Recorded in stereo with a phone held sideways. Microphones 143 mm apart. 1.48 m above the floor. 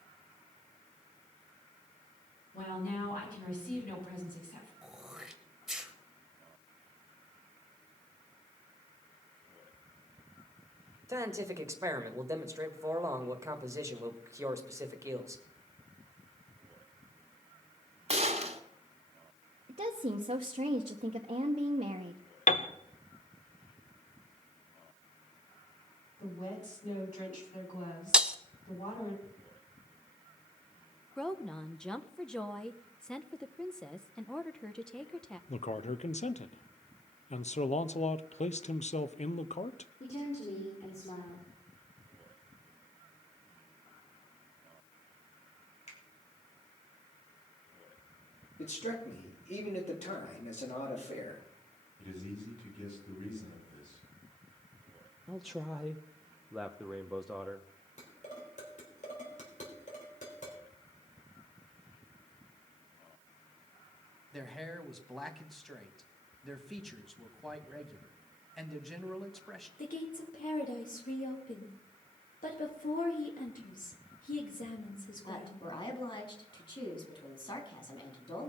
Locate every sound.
2.5 s a woman speaking: 85° left, 9 m
4.8 s throat clearing: 5° right (ahead or behind), 1.4 m
11.1 s a man speaking: 20° right (ahead or behind), 1.5 m
18.1 s a gunshot: 50° right (ahead or behind), 1.5 m
19.7 s a woman speaking: 55° right (ahead or behind), 0.9 m
22.5 s a piano: 65° left (ahead or behind), 0.8 m
26.2 s a woman speaking: 65° left (ahead or behind), 9.5 m
28.1 s breaking glass: 5° right (ahead or behind), 0.7 m
31.2 s a woman speaking: 5° left (ahead or behind), 0.6 m
35.5 s a man speaking: 60° left (ahead or behind), 0.6 m
40.0 s a woman speaking: 55° left (ahead or behind), 3.5 m
45.9 s a finger snap: 60° left (ahead or behind), 3.5 m
48.6 s a man speaking: 60° left (ahead or behind), 3.5 m
52.0 s a man speaking: 60° left (ahead or behind), 8.5 m
55.3 s a man speaking: centre (ahead or behind), 0.6 m
58.0 s dishes clattering: 65° left (ahead or behind), 4 m
64.3 s a man speaking: centre (ahead or behind), 1.6 m
69.8 s a woman speaking: 85° left, 3 m
75.3 s a woman speaking: 40° left (ahead or behind), 3.5 m